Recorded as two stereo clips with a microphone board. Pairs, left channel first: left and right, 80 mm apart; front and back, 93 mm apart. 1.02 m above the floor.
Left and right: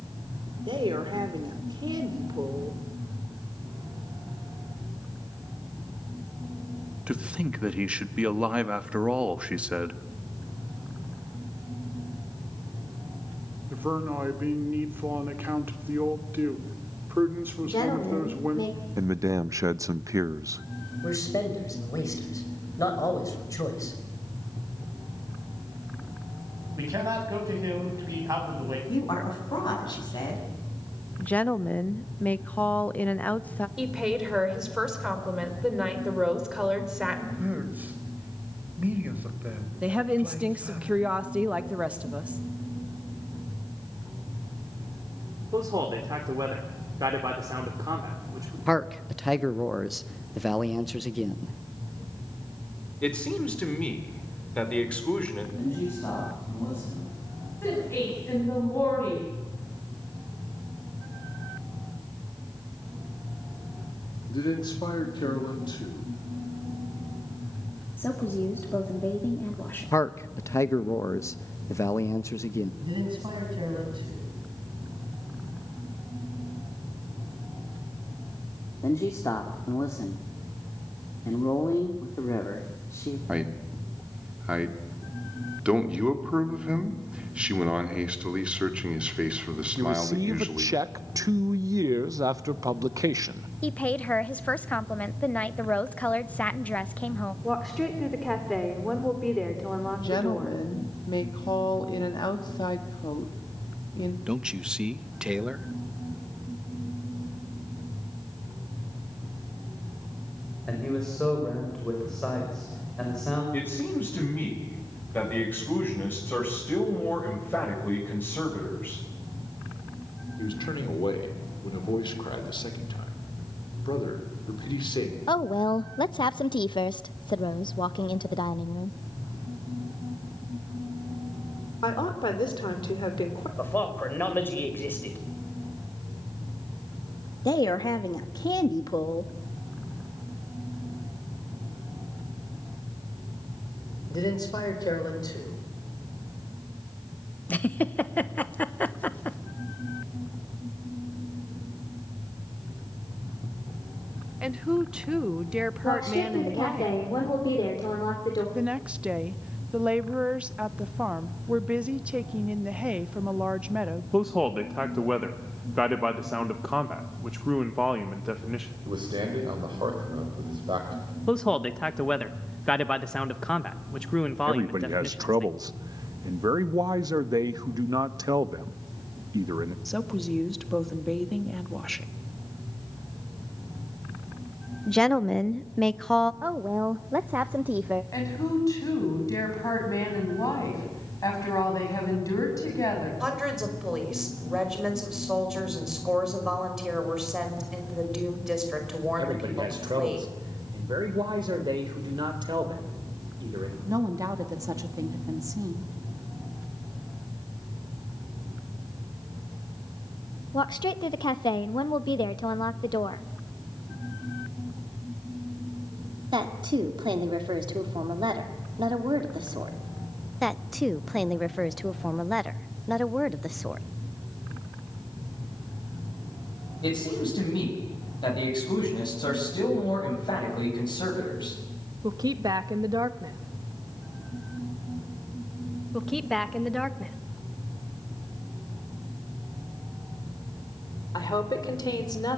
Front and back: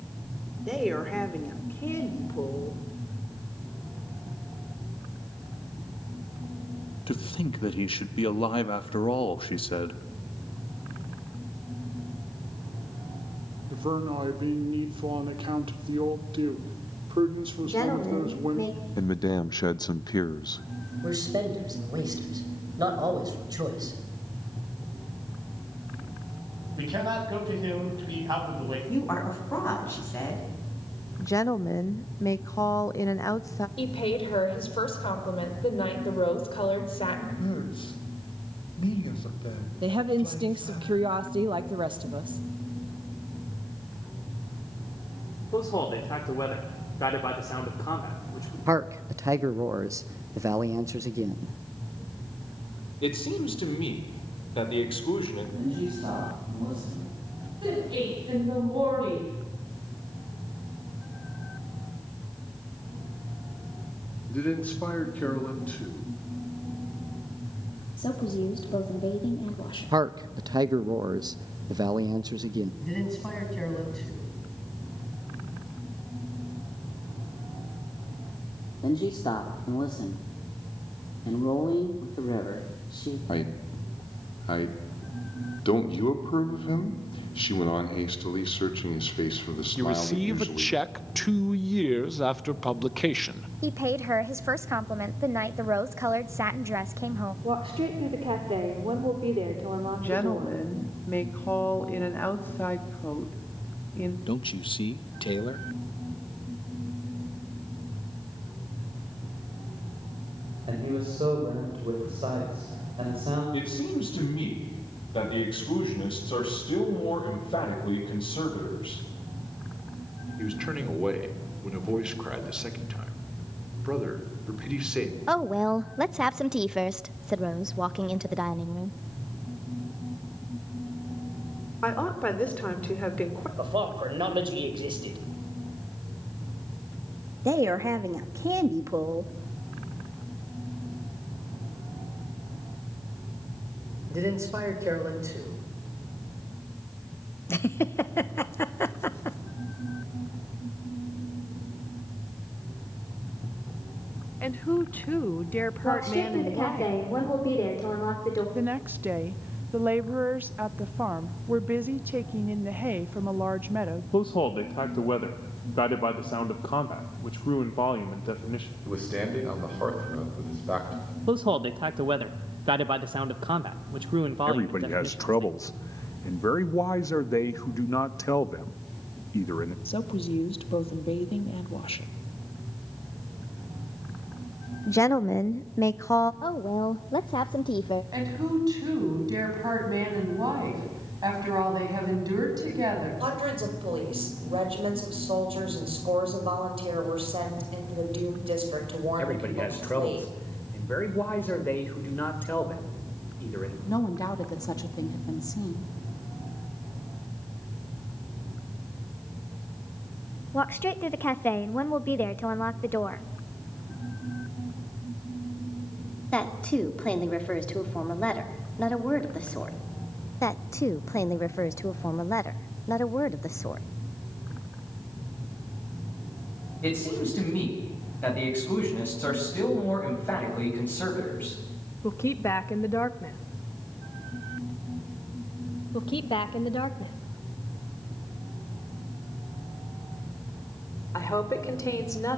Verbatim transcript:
They are having a kiddie pool. To think that he should be alive after all, she said. The Vernoi being needful on account of the old Duke. Prudence was Gentlemen, one of those women... And Madame shed some tears. We're spenders and wasters, not always from choice. We cannot go to him to be out of the way. You are a fraud, she said. Gentlemen may call in an outside... He paid her his first compliment the night the rose-colored satin... Birds. Millions of them. They have instincts of curiosity like the rest of us. Close hold, they attack the weather, guided by the sound of combat, which... Hark, a tiger roars. The valley answers again. It seems to me that the exclusion... It's eight in the morning. It inspired Carolyn too. Soap was used both in bathing and washing. Hark, a tiger roars. The valley answers again. It inspired Carolyn too. Then she stopped and listened. And rolling with the river, she... I... I... Don't you approve of him? She went on hastily, searching his face for the smile that usually... You receive a check two years after publication. He paid her his first compliment the night the rose-colored satin dress came home. Walk straight through the cafe, and one will be there to unlock the door. Gentlemen may call in an outside coat in... Don't you see, Taylor? And he was sober with the sights and the sound... It seems to me that the exclusionists are still more emphatically conservators. He was turning away when a voice cried the second time, "Brother, for pity's sake." Oh, well, let's have some tea first, said Rose, walking into the dining room. I ought by this time to have been quite... Before chronology existed. They are having a candy pull. It inspired Carolyn too. And who, too, dare part well, man and wife? Cafe. One will be there to unlock the door. The next day, the laborers at the farm were busy taking in the hay from a large meadow. Close hold, they attacked the weather, guided by the sound of combat, which grew in volume and definition. He was standing on the hearthrug with his back. Close hold, they attacked the weather, guided by the sound of combat, which grew in volume. Everybody has troubles, and very wise are they who do not tell them, either in... Soap was used both in bathing and washing. Gentlemen may call... Oh, well, let's have some tea first. And who, too, dare part man and wife, after all they have endured together? Hundreds of police, regiments of soldiers, and scores of volunteers were sent into the doomed district to warn Everybody the people has troubles. And very wise are they who do not tell them, either in... No one doubted that such a thing had been seen. Walk straight through the cafe, and one will be there to unlock the door. That, too, plainly refers to a former letter, not a word of the sort. That, too, plainly refers to a former letter, not a word of the sort. It seems to me that the exclusionists are still more emphatically conservators. We'll keep back in the dark now. We'll keep back in the dark now. I hope it contains nothing.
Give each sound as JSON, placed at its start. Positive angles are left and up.
{"t": 0.7, "sound": "a woman speaking", "azimuth_deg": -95, "distance_m": 3.5}
{"t": 7.1, "sound": "a man speaking", "azimuth_deg": -15, "distance_m": 1.1}
{"t": 13.7, "sound": "a man speaking", "azimuth_deg": -155, "distance_m": 2.5}
{"t": 17.6, "sound": "a woman speaking", "azimuth_deg": 55, "distance_m": 3.0}
{"t": 19.0, "sound": "a man speaking", "azimuth_deg": -40, "distance_m": 0.5}
{"t": 21.0, "sound": "a man speaking", "azimuth_deg": 135, "distance_m": 5.0}
{"t": 26.8, "sound": "a man speaking", "azimuth_deg": -140, "distance_m": 7.5}
{"t": 28.9, "sound": "a woman speaking", "azimuth_deg": 70, "distance_m": 6.5}
{"t": 31.2, "sound": "a woman speaking", "azimuth_deg": 30, "distance_m": 0.7}
{"t": 33.8, "sound": "a woman speaking", "azimuth_deg": -10, "distance_m": 4.5}
{"t": 37.4, "sound": "a man speaking", "azimuth_deg": -20, "distance_m": 4.0}
{"t": 39.8, "sound": "a woman speaking", "azimuth_deg": -160, "distance_m": 1.0}
{"t": 45.5, "sound": "a man speaking", "azimuth_deg": -45, "distance_m": 3.0}
{"t": 48.7, "sound": "a man speaking", "azimuth_deg": -175, "distance_m": 0.8}
{"t": 53.0, "sound": "a man speaking", "azimuth_deg": 15, "distance_m": 4.0}
{"t": 55.5, "sound": "a man speaking", "azimuth_deg": 155, "distance_m": 9.5}
{"t": 57.6, "sound": "a woman speaking", "azimuth_deg": 150, "distance_m": 8.5}
{"t": 64.3, "sound": "a man speaking", "azimuth_deg": 75, "distance_m": 2.5}
{"t": 68.0, "sound": "a woman speaking", "azimuth_deg": 25, "distance_m": 2.0}
{"t": 69.9, "sound": "a man speaking", "azimuth_deg": 140, "distance_m": 0.7}
{"t": 72.8, "sound": "a man speaking", "azimuth_deg": -85, "distance_m": 6.0}
{"t": 78.8, "sound": "a man speaking", "azimuth_deg": 40, "distance_m": 2.0}
{"t": 83.3, "sound": "a man speaking", "azimuth_deg": -15, "distance_m": 2.5}
{"t": 89.8, "sound": "a man speaking", "azimuth_deg": -85, "distance_m": 0.7}
{"t": 93.6, "sound": "a woman speaking", "azimuth_deg": 150, "distance_m": 0.7}
{"t": 97.4, "sound": "a woman speaking", "azimuth_deg": 180, "distance_m": 2.5}
{"t": 100.0, "sound": "a woman speaking", "azimuth_deg": 70, "distance_m": 2.0}
{"t": 104.3, "sound": "a man speaking", "azimuth_deg": -10, "distance_m": 0.8}
{"t": 110.7, "sound": "a man speaking", "azimuth_deg": 175, "distance_m": 5.5}
{"t": 113.5, "sound": "a man speaking", "azimuth_deg": 20, "distance_m": 6.0}
{"t": 120.4, "sound": "a man speaking", "azimuth_deg": 100, "distance_m": 3.0}
{"t": 125.3, "sound": "a woman speaking", "azimuth_deg": 100, "distance_m": 0.6}
{"t": 131.8, "sound": "a woman speaking", "azimuth_deg": 75, "distance_m": 2.5}
{"t": 133.6, "sound": "a man speaking", "azimuth_deg": 155, "distance_m": 4.0}
{"t": 137.4, "sound": "a woman speaking", "azimuth_deg": 125, "distance_m": 1.1}
{"t": 144.1, "sound": "a man speaking", "azimuth_deg": 125, "distance_m": 5.0}
{"t": 147.5, "sound": "a giggle", "azimuth_deg": 40, "distance_m": 0.8}
{"t": 154.4, "sound": "a woman speaking", "azimuth_deg": -30, "distance_m": 0.6}
{"t": 155.8, "sound": "a woman speaking", "azimuth_deg": 55, "distance_m": 3.0}
{"t": 158.6, "sound": "a woman speaking", "azimuth_deg": -145, "distance_m": 0.6}
{"t": 164.1, "sound": "a man speaking", "azimuth_deg": -5, "distance_m": 1.0}
{"t": 168.8, "sound": "a man speaking", "azimuth_deg": -105, "distance_m": 4.5}
{"t": 171.3, "sound": "a man speaking", "azimuth_deg": 170, "distance_m": 0.8}
{"t": 174.5, "sound": "a man speaking", "azimuth_deg": -50, "distance_m": 0.9}
{"t": 179.8, "sound": "a woman speaking", "azimuth_deg": 0, "distance_m": 1.3}
{"t": 184.9, "sound": "a woman speaking", "azimuth_deg": 10, "distance_m": 0.6}
{"t": 186.4, "sound": "a woman speaking", "azimuth_deg": -20, "distance_m": 0.5}
{"t": 188.1, "sound": "a woman speaking", "azimuth_deg": 135, "distance_m": 7.5}
{"t": 193.2, "sound": "a woman speaking", "azimuth_deg": -175, "distance_m": 5.0}
{"t": 199.2, "sound": "a man speaking", "azimuth_deg": -70, "distance_m": 3.5}
{"t": 203.8, "sound": "a woman speaking", "azimuth_deg": -45, "distance_m": 1.8}
{"t": 210.5, "sound": "a woman speaking", "azimuth_deg": 70, "distance_m": 1.0}
{"t": 216.3, "sound": "a woman speaking", "azimuth_deg": -75, "distance_m": 2.5}
{"t": 220.4, "sound": "a woman speaking", "azimuth_deg": 0, "distance_m": 0.6}
{"t": 226.8, "sound": "a man speaking", "azimuth_deg": 75, "distance_m": 7.0}
{"t": 232.0, "sound": "a woman speaking", "azimuth_deg": -55, "distance_m": 1.3}
{"t": 235.9, "sound": "a woman speaking", "azimuth_deg": 5, "distance_m": 1.4}
{"t": 241.1, "sound": "a woman speaking", "azimuth_deg": 55, "distance_m": 3.5}